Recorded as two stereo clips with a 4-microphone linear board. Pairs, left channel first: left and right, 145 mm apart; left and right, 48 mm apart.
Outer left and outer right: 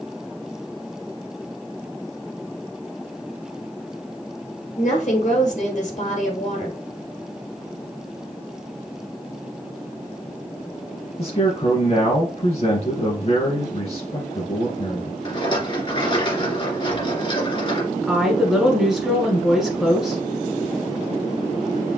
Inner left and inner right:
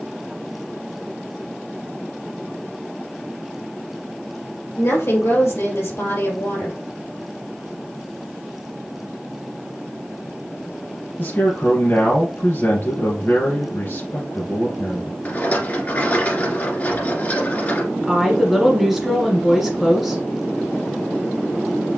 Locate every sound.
4.8 s a woman speaking: 60° left (ahead or behind), 2.5 m
11.2 s a man speaking: 50° left (ahead or behind), 2 m
15.2 s a rattle: 35° left (ahead or behind), 1.9 m
18.0 s a woman speaking: 5° right (ahead or behind), 1.5 m